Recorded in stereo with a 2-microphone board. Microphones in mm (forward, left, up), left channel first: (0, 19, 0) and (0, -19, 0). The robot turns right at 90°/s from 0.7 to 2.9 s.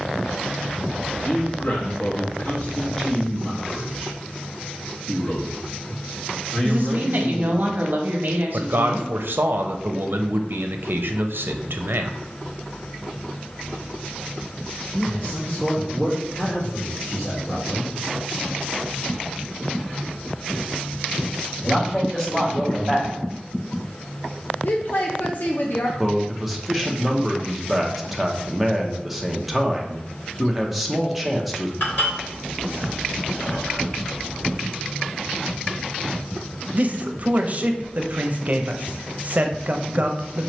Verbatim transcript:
Dear grandfather Constantine Maverick, he wrote, I Does this mean that you no longer love your maid But God foresaw that the woman would be an occasion of sin to man. Yes, I saw it work powerfully, she said abruptly. Not take this lot, you'll come back. You play footsie with your... Though if a sufficient number of these bats attacked the man at the same time, he would have small chance to... This poor ship the prince gave us, said Gup Gup, the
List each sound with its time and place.
1.2 s a man speaking: 15° left, 1.2 m; by 7.6 s 160° left, 1.2 m
6.6 s a woman speaking: 55° right (ahead or behind), 1.0 m
8.5 s a man speaking: 75° right (ahead or behind), 0.5 m
14.9 s a man speaking: 45° left (ahead or behind), 2 m
21.6 s a man speaking: 20° left (ahead or behind), 2 m
24.6 s a woman speaking: 60° left (ahead or behind), 0.6 m
26.0 s a man speaking: 5° right (ahead or behind), 0.7 m
31.8 s dishes clattering: 65° left (ahead or behind), 2.5 m
36.7 s a man speaking: 40° right (ahead or behind), 0.5 m